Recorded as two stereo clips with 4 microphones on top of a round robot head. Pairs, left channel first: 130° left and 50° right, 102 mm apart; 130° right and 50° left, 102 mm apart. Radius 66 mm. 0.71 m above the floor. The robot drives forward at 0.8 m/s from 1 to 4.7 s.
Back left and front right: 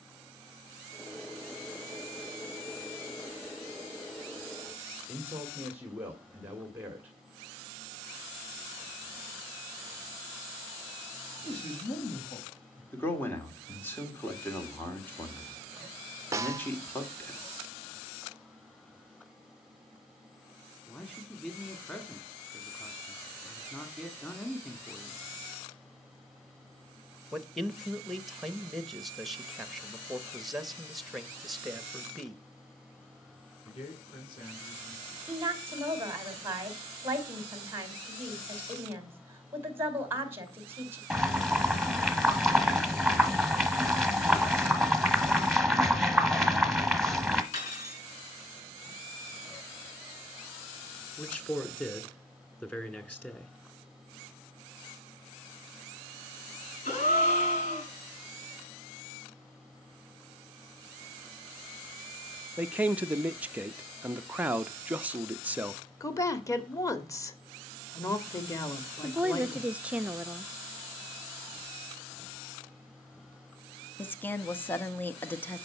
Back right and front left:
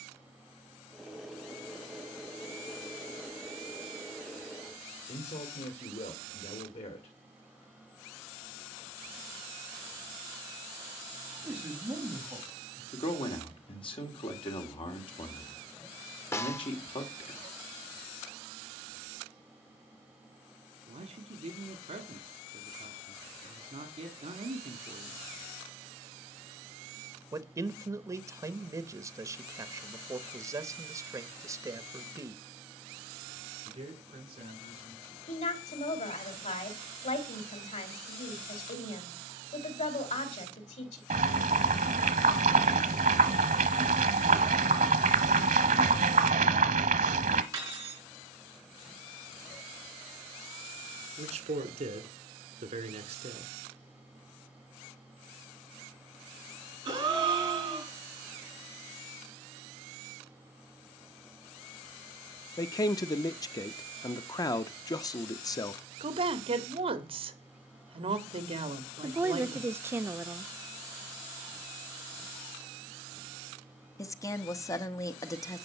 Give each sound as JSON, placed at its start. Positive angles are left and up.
{"t": 5.1, "sound": "a man speaking", "azimuth_deg": -125, "distance_m": 1.9}
{"t": 11.4, "sound": "a man speaking", "azimuth_deg": 125, "distance_m": 4.5}
{"t": 12.9, "sound": "a man speaking", "azimuth_deg": -160, "distance_m": 2.5}
{"t": 16.3, "sound": "a snare drum", "azimuth_deg": -85, "distance_m": 0.6}
{"t": 20.9, "sound": "a man speaking", "azimuth_deg": 55, "distance_m": 1.8}
{"t": 27.3, "sound": "a man speaking", "azimuth_deg": 40, "distance_m": 0.9}
{"t": 33.6, "sound": "a man speaking", "azimuth_deg": 90, "distance_m": 6.0}
{"t": 35.3, "sound": "a woman speaking", "azimuth_deg": -120, "distance_m": 3.0}
{"t": 41.1, "sound": "boiling", "azimuth_deg": 45, "distance_m": 1.0}
{"t": 47.5, "sound": "cutlery clinking", "azimuth_deg": 110, "distance_m": 5.5}
{"t": 51.2, "sound": "a man speaking", "azimuth_deg": 55, "distance_m": 1.9}
{"t": 56.9, "sound": "a gasp", "azimuth_deg": 105, "distance_m": 7.5}
{"t": 62.6, "sound": "a man speaking", "azimuth_deg": -115, "distance_m": 0.5}
{"t": 66.0, "sound": "a woman speaking", "azimuth_deg": 75, "distance_m": 1.6}
{"t": 69.0, "sound": "a woman speaking", "azimuth_deg": 10, "distance_m": 0.5}
{"t": 74.0, "sound": "a woman speaking", "azimuth_deg": -170, "distance_m": 1.0}